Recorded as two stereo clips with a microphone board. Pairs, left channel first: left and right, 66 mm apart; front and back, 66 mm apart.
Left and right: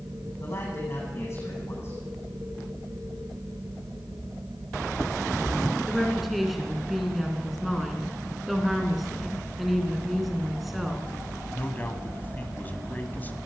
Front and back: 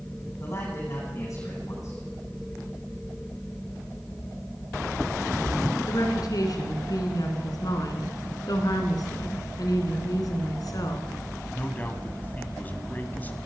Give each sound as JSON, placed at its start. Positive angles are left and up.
{"t": 0.4, "sound": "a man speaking", "azimuth_deg": 45, "distance_m": 9.5}
{"t": 5.9, "sound": "a woman speaking", "azimuth_deg": 0, "distance_m": 2.5}
{"t": 11.5, "sound": "a man speaking", "azimuth_deg": 45, "distance_m": 1.4}